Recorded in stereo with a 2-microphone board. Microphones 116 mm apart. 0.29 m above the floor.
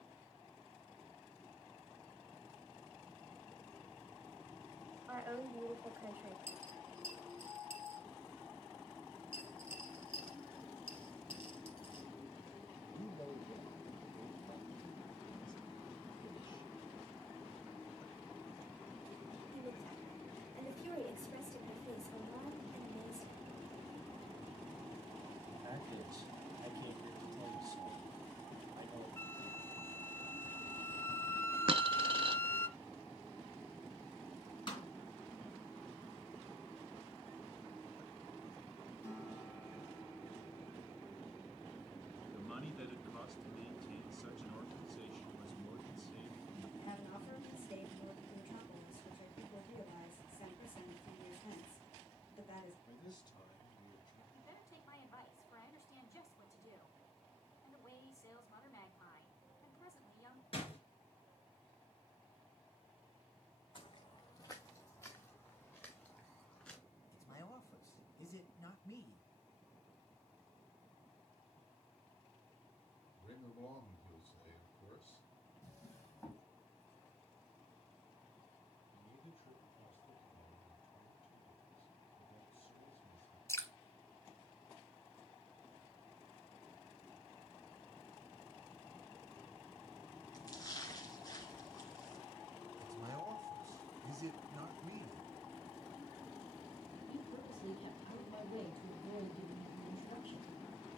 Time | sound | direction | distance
5.1 | a woman speaking | 15° right (ahead or behind) | 1.4 m
6.5 | a dropped coin | 50° left (ahead or behind) | 2.5 m
12.9 | a man speaking | 45° left (ahead or behind) | 1.8 m
19.5 | a woman speaking | 35° left (ahead or behind) | 5 m
25.6 | a man speaking | 35° right (ahead or behind) | 1.7 m
29.2 | a flute | 25° left (ahead or behind) | 0.6 m
31.7 | a dropped coin | 50° right (ahead or behind) | 0.5 m
34.7 | a snare drum | 40° left (ahead or behind) | 2.5 m
39.0 | a guitar | 25° left (ahead or behind) | 6 m
42.3 | a man speaking | 5° left (ahead or behind) | 2 m
46.8 | a woman speaking | 50° left (ahead or behind) | 5.5 m
52.9 | a man speaking | 40° left (ahead or behind) | 2.5 m
54.3 | a woman speaking | 25° left (ahead or behind) | 3 m
60.5 | a door slam | 55° left (ahead or behind) | 3.5 m
63.8 | footsteps | 50° left (ahead or behind) | 1.2 m
67.1 | a man speaking | 30° left (ahead or behind) | 1.4 m
73.2 | a man speaking | 55° left (ahead or behind) | 5 m
75.6 | a drawer | 25° left (ahead or behind) | 3.5 m
78.9 | a man speaking | 60° left (ahead or behind) | 5 m
83.5 | dripping | 25° left (ahead or behind) | 1.5 m
90.3 | a splash | 35° left (ahead or behind) | 1.6 m
92.8 | a man speaking | 30° right (ahead or behind) | 1.4 m
97.1 | a woman speaking | 60° left (ahead or behind) | 3 m